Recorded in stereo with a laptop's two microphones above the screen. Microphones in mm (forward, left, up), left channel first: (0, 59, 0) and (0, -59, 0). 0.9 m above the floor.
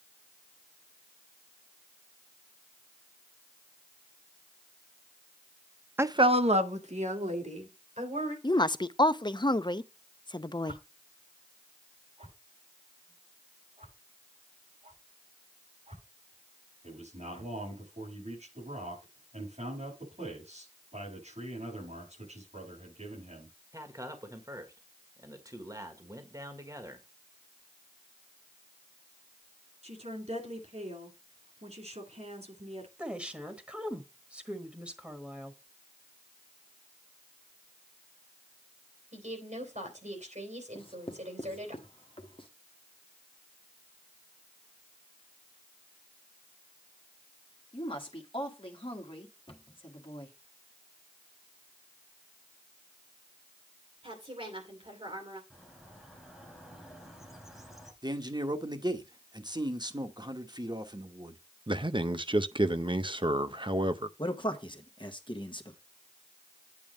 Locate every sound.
6.0 s a woman speaking: 20° right (ahead or behind), 0.5 m; by 8.3 s 85° right, 3.5 m
8.4 s a woman speaking: 40° left (ahead or behind), 0.6 m
10.7 s a whoosh: 70° right (ahead or behind), 5.5 m
16.8 s a man speaking: 75° right (ahead or behind), 5.5 m
23.7 s a man speaking: 30° right (ahead or behind), 1.4 m
29.8 s a woman speaking: 65° right (ahead or behind), 2.5 m
33.0 s a woman speaking: 10° right (ahead or behind), 1.2 m
39.1 s a woman speaking: 85° right, 3.5 m
40.8 s writing: 50° left (ahead or behind), 0.8 m
47.7 s a woman speaking: 45° left (ahead or behind), 1.6 m
49.5 s a cupboard door: 50° left (ahead or behind), 1.5 m
54.0 s a woman speaking: 50° right (ahead or behind), 3 m
55.5 s a bird: centre (ahead or behind), 2.0 m
58.0 s a man speaking: 35° right (ahead or behind), 1.2 m
61.7 s a man speaking: 45° right (ahead or behind), 0.5 m
64.2 s a man speaking: 40° left (ahead or behind), 1.2 m